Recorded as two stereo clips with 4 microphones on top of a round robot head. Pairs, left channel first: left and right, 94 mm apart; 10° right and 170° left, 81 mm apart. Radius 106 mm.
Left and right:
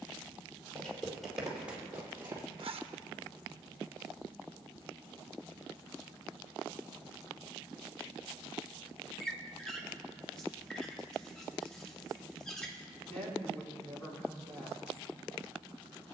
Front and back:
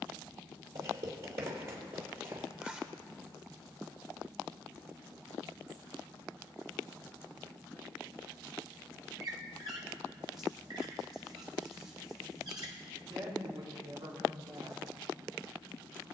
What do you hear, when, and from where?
0.8 s footsteps: 165° left, 2.5 m; by 2.4 s 145° right, 3 m
2.6 s a zipper: 115° right, 0.6 m
9.2 s a squeak: 165° left, 0.5 m
13.1 s a woman speaking: 160° left, 4 m